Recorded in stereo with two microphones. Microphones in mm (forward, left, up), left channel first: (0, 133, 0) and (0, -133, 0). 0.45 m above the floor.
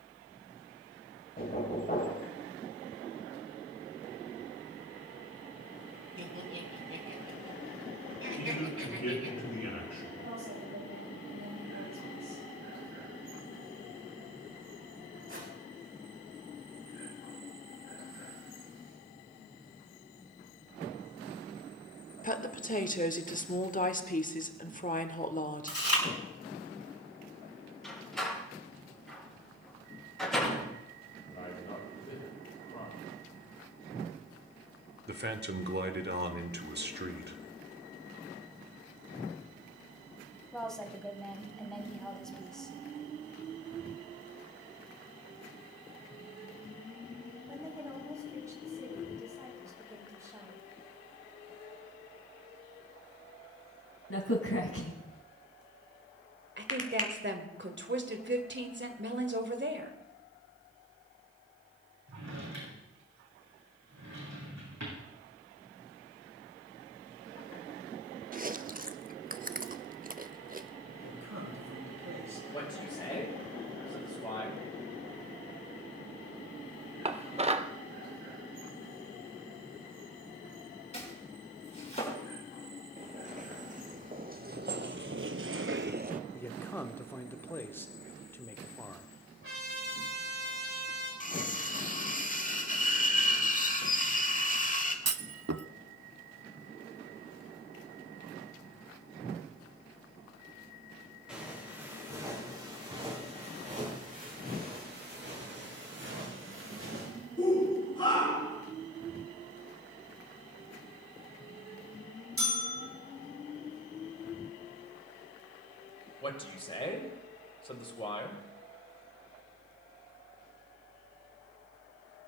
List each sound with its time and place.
1.4 s knocking: 35° left (ahead or behind), 2 m
6.2 s laughter: 55° right (ahead or behind), 4 m
8.4 s a man speaking: 75° left (ahead or behind), 4.5 m
10.2 s a woman speaking: 80° right, 8 m
15.3 s a whoosh: 50° right (ahead or behind), 5.5 m
22.2 s a woman speaking: 30° left (ahead or behind), 1.0 m
25.7 s chewing: 60° left (ahead or behind), 4 m
27.8 s a door slam: centre (ahead or behind), 6.5 m
31.3 s a man speaking: 25° left (ahead or behind), 7 m
35.1 s a man speaking: 40° right (ahead or behind), 1.2 m
40.5 s a woman speaking: centre (ahead or behind), 2 m
47.5 s a woman speaking: 10° right (ahead or behind), 3 m
54.1 s a crack: 55° left (ahead or behind), 2.0 m
56.6 s a woman speaking: 45° right (ahead or behind), 1.7 m
62.1 s a drawer: 80° right, 5.5 m
68.3 s chewing: 35° right (ahead or behind), 0.6 m
70.9 s a man speaking: 80° right, 5 m
72.5 s a man speaking: 15° left (ahead or behind), 3 m
77.0 s dishes clattering: 25° right (ahead or behind), 0.6 m
80.9 s chopping: 25° left (ahead or behind), 5.5 m
83.0 s footsteps: 25° right (ahead or behind), 2 m; by 86.2 s 30° right (ahead or behind), 0.7 m
86.3 s a man speaking: 10° left (ahead or behind), 0.8 m
89.4 s a trumpet: 55° right (ahead or behind), 9 m
91.2 s cutlery clinking: 30° left (ahead or behind), 1.2 m
95.0 s a clunk: 65° right (ahead or behind), 0.5 m
101.3 s footsteps: 5° right (ahead or behind), 5.5 m; by 107.1 s 50° right (ahead or behind), 6.5 m
107.4 s a shout: 20° left (ahead or behind), 5.5 m
112.4 s a bell: 55° right (ahead or behind), 7.5 m
116.2 s a man speaking: 20° left (ahead or behind), 2.5 m